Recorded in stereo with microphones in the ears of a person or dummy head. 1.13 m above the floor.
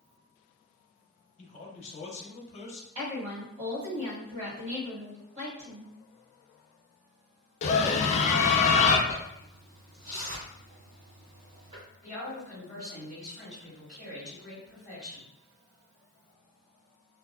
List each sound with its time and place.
1.4 s a man speaking: 35° left (ahead or behind), 0.9 m
3.0 s a woman speaking: 30° right (ahead or behind), 1.5 m
7.6 s a scream: 40° left (ahead or behind), 0.5 m
9.1 s a zipper: 25° right (ahead or behind), 1.6 m
12.0 s a woman speaking: 5° right (ahead or behind), 1.8 m